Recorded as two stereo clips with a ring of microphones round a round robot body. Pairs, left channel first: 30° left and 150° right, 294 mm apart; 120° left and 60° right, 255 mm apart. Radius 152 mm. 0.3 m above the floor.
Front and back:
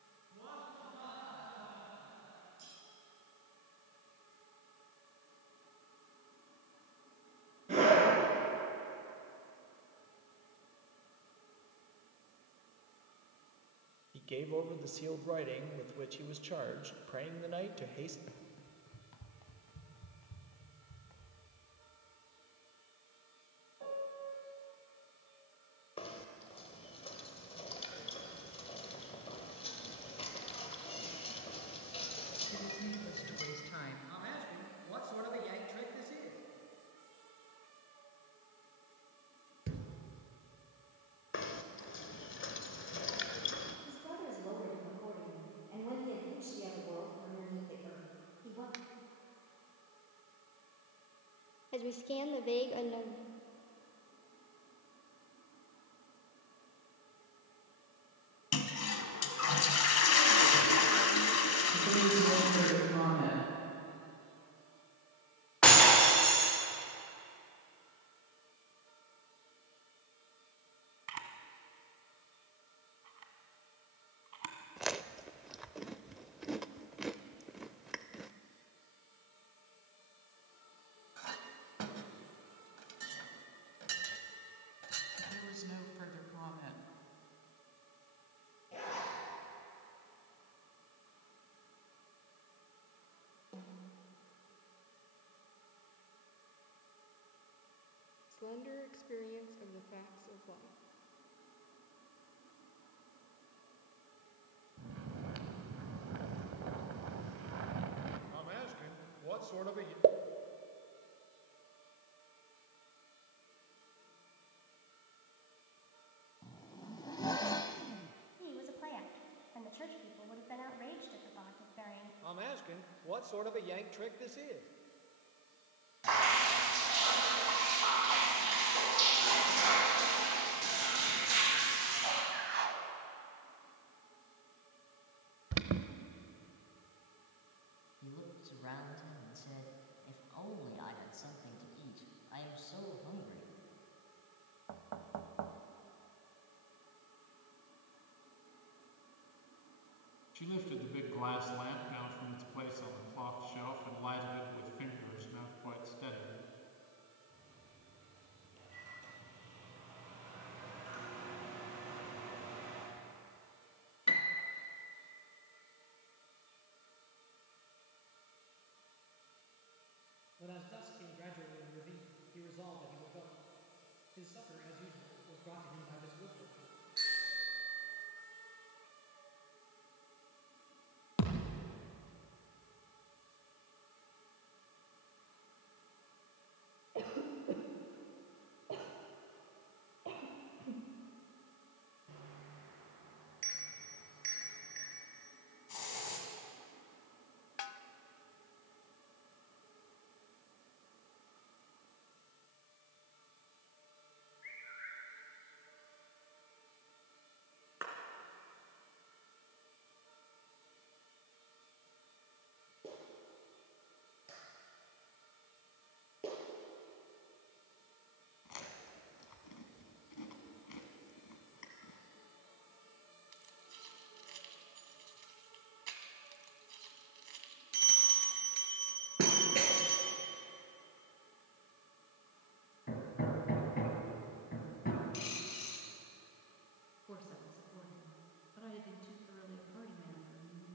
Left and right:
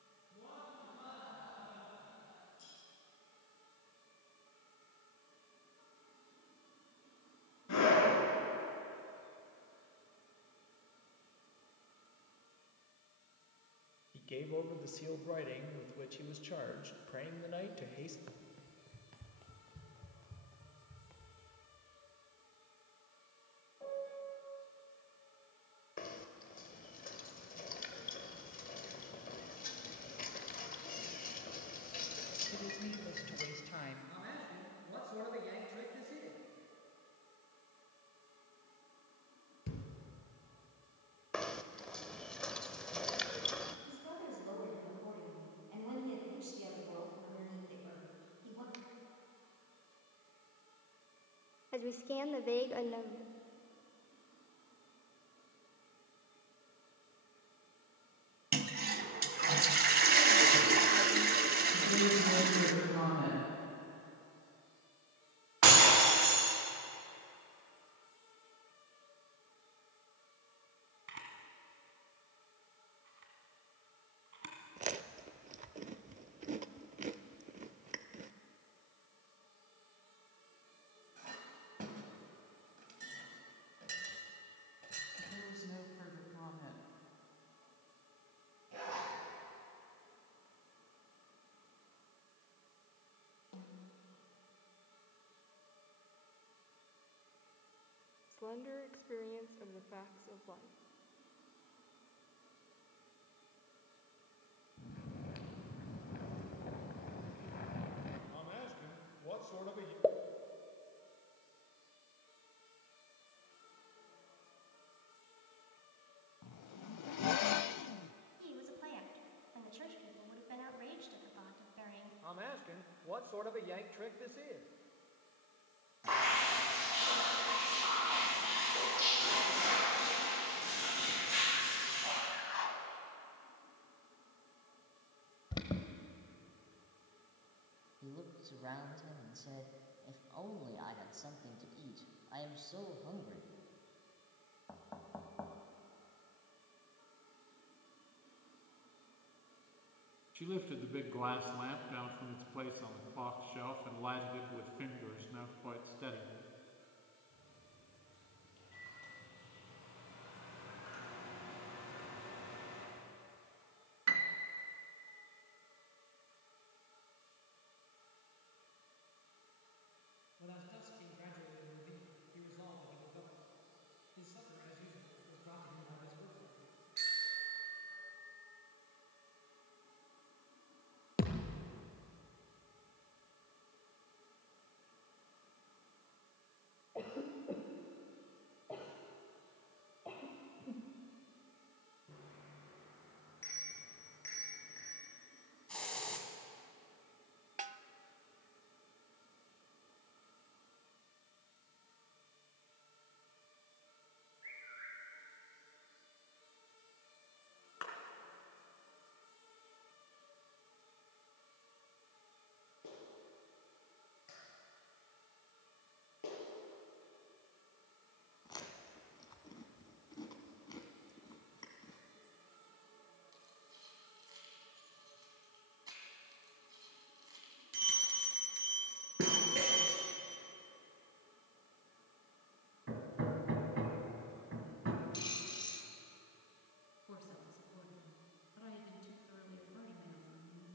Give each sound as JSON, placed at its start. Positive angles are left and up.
{"t": 0.3, "sound": "laughter", "azimuth_deg": -175, "distance_m": 4.5}
{"t": 2.6, "sound": "cutlery clinking", "azimuth_deg": 165, "distance_m": 9.5}
{"t": 7.7, "sound": "a scream", "azimuth_deg": 145, "distance_m": 5.5}
{"t": 14.1, "sound": "a man speaking", "azimuth_deg": 155, "distance_m": 1.4}
{"t": 18.3, "sound": "running footsteps", "azimuth_deg": -30, "distance_m": 1.5}
{"t": 23.8, "sound": "a piano", "azimuth_deg": -165, "distance_m": 3.0}
{"t": 26.0, "sound": "knocking", "azimuth_deg": 90, "distance_m": 1.5}
{"t": 32.5, "sound": "a woman speaking", "azimuth_deg": 70, "distance_m": 1.9}
{"t": 34.1, "sound": "a man speaking", "azimuth_deg": -120, "distance_m": 4.0}
{"t": 39.7, "sound": "a thud", "azimuth_deg": 160, "distance_m": 2.5}
{"t": 41.3, "sound": "knocking", "azimuth_deg": 35, "distance_m": 1.2}
{"t": 43.9, "sound": "a woman speaking", "azimuth_deg": -70, "distance_m": 8.0}
{"t": 48.7, "sound": "a finger snap", "azimuth_deg": -115, "distance_m": 0.8}
{"t": 51.7, "sound": "a woman speaking", "azimuth_deg": 55, "distance_m": 0.9}
{"t": 58.5, "sound": "a toilet flushing", "azimuth_deg": -10, "distance_m": 1.2}
{"t": 61.7, "sound": "a woman speaking", "azimuth_deg": -80, "distance_m": 8.0}
{"t": 65.6, "sound": "breaking glass", "azimuth_deg": -55, "distance_m": 6.0}
{"t": 71.1, "sound": "a camera shutter", "azimuth_deg": -110, "distance_m": 1.9}
{"t": 74.8, "sound": "chewing", "azimuth_deg": -60, "distance_m": 0.6}
{"t": 81.2, "sound": "a clink", "azimuth_deg": -120, "distance_m": 1.6}
{"t": 85.2, "sound": "a woman speaking", "azimuth_deg": -160, "distance_m": 2.5}
{"t": 88.7, "sound": "a zipper", "azimuth_deg": -40, "distance_m": 5.5}
{"t": 93.5, "sound": "a snare drum", "azimuth_deg": 130, "distance_m": 5.5}
{"t": 98.3, "sound": "a woman speaking", "azimuth_deg": 45, "distance_m": 0.9}
{"t": 104.8, "sound": "snoring", "azimuth_deg": 175, "distance_m": 1.3}
{"t": 108.3, "sound": "a man speaking", "azimuth_deg": 170, "distance_m": 1.9}
{"t": 110.0, "sound": "a pop", "azimuth_deg": -155, "distance_m": 0.7}
{"t": 116.4, "sound": "a zipper", "azimuth_deg": 110, "distance_m": 0.5}
{"t": 118.4, "sound": "a woman speaking", "azimuth_deg": -50, "distance_m": 2.5}
{"t": 122.2, "sound": "a man speaking", "azimuth_deg": -130, "distance_m": 1.1}
{"t": 126.0, "sound": "dripping", "azimuth_deg": -140, "distance_m": 6.0}
{"t": 132.3, "sound": "a whoosh", "azimuth_deg": 160, "distance_m": 1.6}
{"t": 135.5, "sound": "an alarm", "azimuth_deg": -170, "distance_m": 0.8}
{"t": 138.0, "sound": "a man speaking", "azimuth_deg": 15, "distance_m": 2.0}
{"t": 144.7, "sound": "knocking", "azimuth_deg": -160, "distance_m": 1.1}
{"t": 150.3, "sound": "a man speaking", "azimuth_deg": 20, "distance_m": 3.0}
{"t": 157.3, "sound": "a microwave", "azimuth_deg": 145, "distance_m": 7.5}
{"t": 164.1, "sound": "a piano", "azimuth_deg": -40, "distance_m": 1.6}
{"t": 170.4, "sound": "a man speaking", "azimuth_deg": 125, "distance_m": 5.0}
{"t": 177.0, "sound": "a bicycle bell", "azimuth_deg": -75, "distance_m": 4.0}
{"t": 181.2, "sound": "a thud", "azimuth_deg": 65, "distance_m": 2.5}
{"t": 186.9, "sound": "a cough", "azimuth_deg": -160, "distance_m": 1.5}
{"t": 192.1, "sound": "a bicycle bell", "azimuth_deg": -160, "distance_m": 5.5}
{"t": 195.7, "sound": "a hiss", "azimuth_deg": 35, "distance_m": 3.0}
{"t": 197.6, "sound": "a snare drum", "azimuth_deg": 5, "distance_m": 0.7}
{"t": 204.4, "sound": "a bird", "azimuth_deg": 10, "distance_m": 6.0}
{"t": 207.8, "sound": "a clap", "azimuth_deg": 130, "distance_m": 3.5}
{"t": 212.8, "sound": "a clap", "azimuth_deg": 140, "distance_m": 6.5}
{"t": 218.4, "sound": "chewing", "azimuth_deg": 45, "distance_m": 2.0}
{"t": 223.3, "sound": "keys jangling", "azimuth_deg": -135, "distance_m": 2.0}
{"t": 227.7, "sound": "a bell", "azimuth_deg": -115, "distance_m": 3.5}
{"t": 232.9, "sound": "hammering", "azimuth_deg": -30, "distance_m": 2.5}
{"t": 235.1, "sound": "a dropped coin", "azimuth_deg": 45, "distance_m": 2.0}
{"t": 237.1, "sound": "a woman speaking", "azimuth_deg": 115, "distance_m": 5.0}